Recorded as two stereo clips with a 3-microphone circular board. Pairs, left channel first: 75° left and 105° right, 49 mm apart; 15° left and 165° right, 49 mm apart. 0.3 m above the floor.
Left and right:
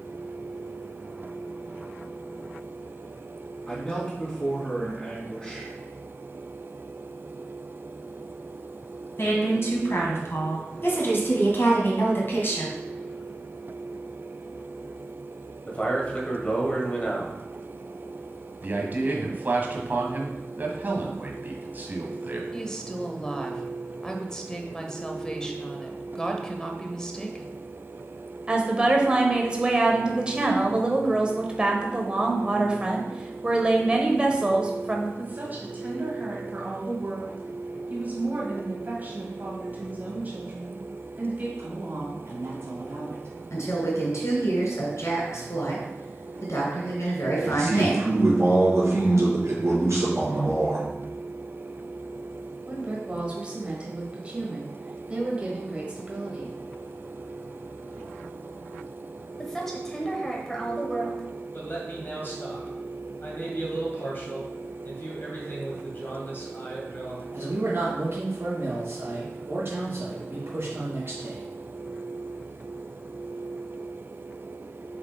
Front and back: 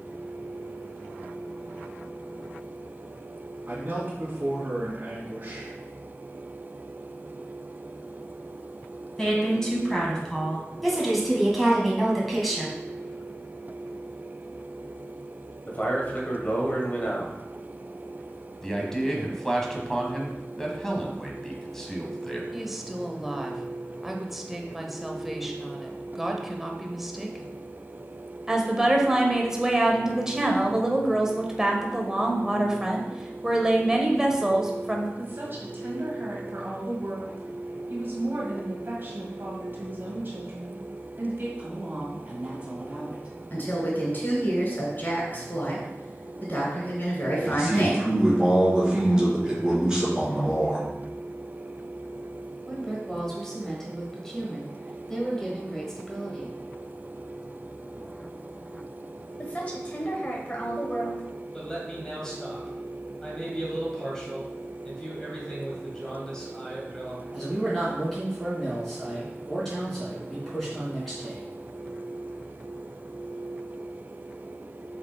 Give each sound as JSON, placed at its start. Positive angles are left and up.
{"t": 3.7, "sound": "a man speaking", "azimuth_deg": 145, "distance_m": 2.5}
{"t": 9.2, "sound": "a woman speaking", "azimuth_deg": 90, "distance_m": 2.5}
{"t": 10.8, "sound": "a woman speaking", "azimuth_deg": 105, "distance_m": 2.0}
{"t": 15.7, "sound": "a man speaking", "azimuth_deg": 35, "distance_m": 1.6}
{"t": 18.6, "sound": "a man speaking", "azimuth_deg": -65, "distance_m": 1.6}
{"t": 22.5, "sound": "a woman speaking", "azimuth_deg": 120, "distance_m": 0.8}
{"t": 28.5, "sound": "a woman speaking", "azimuth_deg": -110, "distance_m": 1.1}
{"t": 35.2, "sound": "a woman speaking", "azimuth_deg": -145, "distance_m": 1.5}
{"t": 41.6, "sound": "a woman speaking", "azimuth_deg": -95, "distance_m": 3.0}
{"t": 43.5, "sound": "a woman speaking", "azimuth_deg": 65, "distance_m": 3.0}
{"t": 47.4, "sound": "a man speaking", "azimuth_deg": -85, "distance_m": 3.5}
{"t": 52.7, "sound": "a woman speaking", "azimuth_deg": -60, "distance_m": 1.4}
{"t": 59.4, "sound": "a woman speaking", "azimuth_deg": 0, "distance_m": 1.0}
{"t": 61.5, "sound": "a man speaking", "azimuth_deg": 85, "distance_m": 2.0}
{"t": 67.3, "sound": "a man speaking", "azimuth_deg": -70, "distance_m": 4.0}